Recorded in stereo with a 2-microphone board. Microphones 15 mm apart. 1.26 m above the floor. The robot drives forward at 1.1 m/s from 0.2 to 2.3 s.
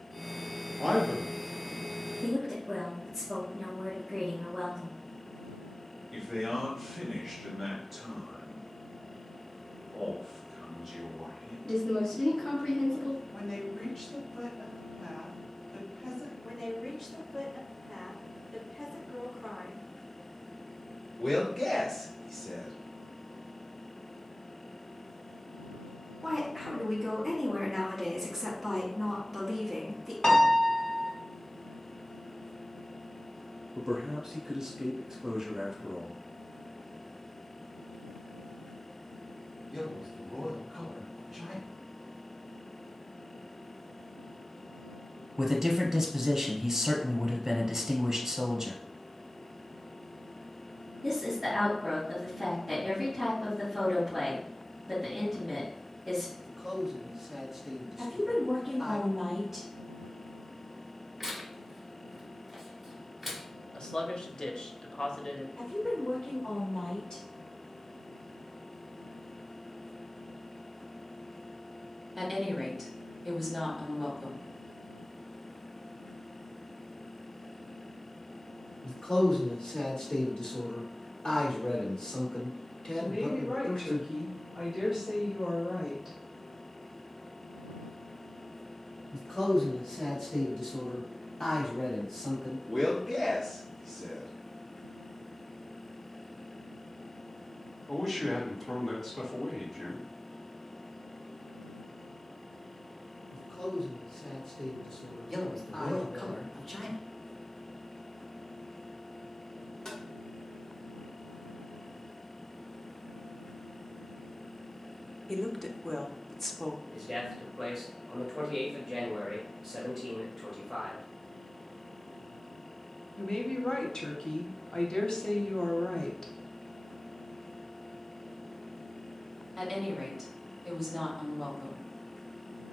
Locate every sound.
0.8 s a man speaking: centre (ahead or behind), 1.4 m
2.2 s a woman speaking: 25° right (ahead or behind), 1.1 m
6.1 s a man speaking: 10° right (ahead or behind), 0.9 m
11.7 s a woman speaking: 50° left (ahead or behind), 1.0 m
13.3 s a woman speaking: 35° left (ahead or behind), 1.8 m
16.4 s a woman speaking: 10° left (ahead or behind), 2 m
21.2 s a man speaking: 25° left (ahead or behind), 1.8 m
26.2 s a woman speaking: 10° right (ahead or behind), 1.9 m
30.2 s a piano: 70° left (ahead or behind), 0.8 m
33.8 s a man speaking: 10° right (ahead or behind), 0.5 m
39.7 s a man speaking: 10° right (ahead or behind), 1.4 m
45.4 s a man speaking: 20° right (ahead or behind), 0.6 m
51.0 s a woman speaking: centre (ahead or behind), 1.9 m
56.4 s a man speaking: 20° right (ahead or behind), 1.0 m
58.0 s a woman speaking: 10° right (ahead or behind), 1.1 m
61.2 s tearing paper: 20° right (ahead or behind), 1.0 m
63.7 s a man speaking: 75° left (ahead or behind), 0.7 m
65.6 s a woman speaking: 65° left (ahead or behind), 1.3 m
72.2 s a woman speaking: 5° right (ahead or behind), 1.4 m
78.8 s a man speaking: 70° left (ahead or behind), 1.2 m
83.0 s a woman speaking: centre (ahead or behind), 1.2 m
89.1 s a man speaking: 45° left (ahead or behind), 1.7 m
92.7 s a man speaking: 15° right (ahead or behind), 1.4 m
97.9 s a man speaking: 15° left (ahead or behind), 1.6 m
103.3 s a man speaking: 60° left (ahead or behind), 1.3 m
105.3 s a man speaking: 15° left (ahead or behind), 1.0 m
109.8 s tapping: 45° left (ahead or behind), 1.0 m
115.3 s a woman speaking: 15° left (ahead or behind), 0.5 m
116.9 s a man speaking: 10° right (ahead or behind), 0.7 m
123.2 s a woman speaking: 55° left (ahead or behind), 0.7 m
129.6 s a woman speaking: centre (ahead or behind), 1.4 m